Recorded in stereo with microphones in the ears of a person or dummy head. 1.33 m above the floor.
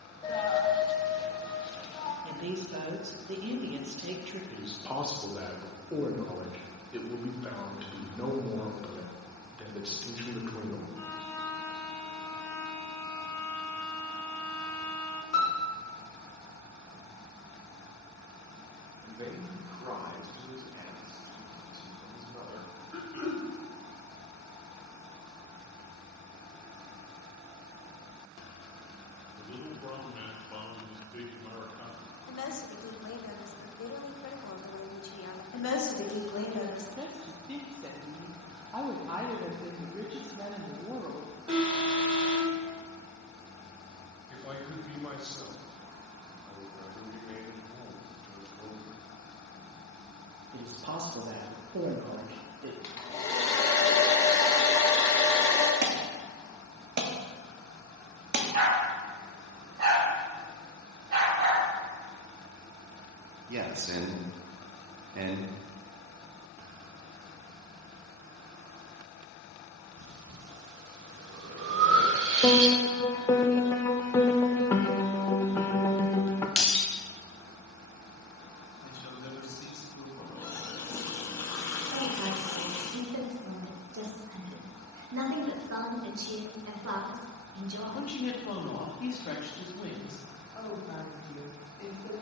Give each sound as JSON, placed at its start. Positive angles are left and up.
{"t": 0.2, "sound": "a dropped coin", "side_deg": 25, "distance_m": 0.9}
{"t": 2.2, "sound": "a woman speaking", "side_deg": -35, "distance_m": 1.1}
{"t": 4.5, "sound": "a man speaking", "side_deg": -5, "distance_m": 0.8}
{"t": 11.0, "sound": "a violin", "side_deg": 10, "distance_m": 0.6}
{"t": 15.3, "sound": "a piano", "side_deg": 55, "distance_m": 1.5}
{"t": 19.0, "sound": "a man speaking", "side_deg": -15, "distance_m": 1.4}
{"t": 22.9, "sound": "throat clearing", "side_deg": -10, "distance_m": 1.4}
{"t": 29.4, "sound": "a man speaking", "side_deg": 10, "distance_m": 1.8}
{"t": 32.3, "sound": "a woman speaking", "side_deg": 75, "distance_m": 0.9}
{"t": 35.5, "sound": "a woman speaking", "side_deg": 75, "distance_m": 1.2}
{"t": 37.0, "sound": "a woman speaking", "side_deg": -10, "distance_m": 0.6}
{"t": 41.5, "sound": "an alarm", "side_deg": -25, "distance_m": 3.0}
{"t": 44.3, "sound": "a man speaking", "side_deg": 0, "distance_m": 1.1}
{"t": 50.5, "sound": "a man speaking", "side_deg": -50, "distance_m": 0.6}
{"t": 52.8, "sound": "a hair dryer", "side_deg": 25, "distance_m": 1.2}
{"t": 55.8, "sound": "an alarm", "side_deg": -50, "distance_m": 0.7}
{"t": 58.5, "sound": "a dog barking", "side_deg": -55, "distance_m": 2.0}
{"t": 63.5, "sound": "a man speaking", "side_deg": -50, "distance_m": 0.7}
{"t": 70.0, "sound": "breathing", "side_deg": -70, "distance_m": 0.6}
{"t": 72.4, "sound": "a piano", "side_deg": 15, "distance_m": 0.5}
{"t": 76.6, "sound": "breaking glass", "side_deg": -5, "distance_m": 0.5}
{"t": 78.8, "sound": "a man speaking", "side_deg": 80, "distance_m": 1.8}
{"t": 80.2, "sound": "a running tap", "side_deg": 10, "distance_m": 0.6}
{"t": 81.9, "sound": "a woman speaking", "side_deg": -75, "distance_m": 1.2}
{"t": 87.9, "sound": "a woman speaking", "side_deg": 40, "distance_m": 1.2}
{"t": 90.5, "sound": "a woman speaking", "side_deg": 20, "distance_m": 1.5}